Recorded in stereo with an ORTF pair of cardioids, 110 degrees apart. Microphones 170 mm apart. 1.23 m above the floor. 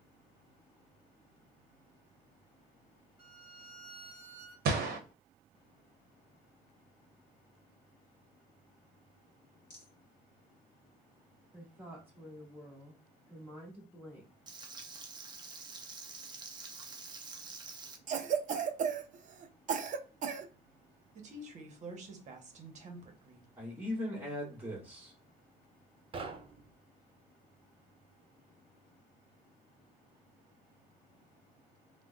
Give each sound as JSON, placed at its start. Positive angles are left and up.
{"t": 3.2, "sound": "a violin", "azimuth_deg": -35, "distance_m": 1.8}
{"t": 4.7, "sound": "a gunshot", "azimuth_deg": -65, "distance_m": 0.8}
{"t": 9.7, "sound": "a rattle", "azimuth_deg": 15, "distance_m": 2.0}
{"t": 11.5, "sound": "a woman speaking", "azimuth_deg": -10, "distance_m": 2.5}
{"t": 14.5, "sound": "frying", "azimuth_deg": -25, "distance_m": 0.6}
{"t": 18.1, "sound": "a cough", "azimuth_deg": -50, "distance_m": 0.6}
{"t": 21.1, "sound": "a woman speaking", "azimuth_deg": -45, "distance_m": 1.1}
{"t": 23.6, "sound": "a man speaking", "azimuth_deg": -10, "distance_m": 1.7}
{"t": 26.1, "sound": "knocking", "azimuth_deg": -30, "distance_m": 0.5}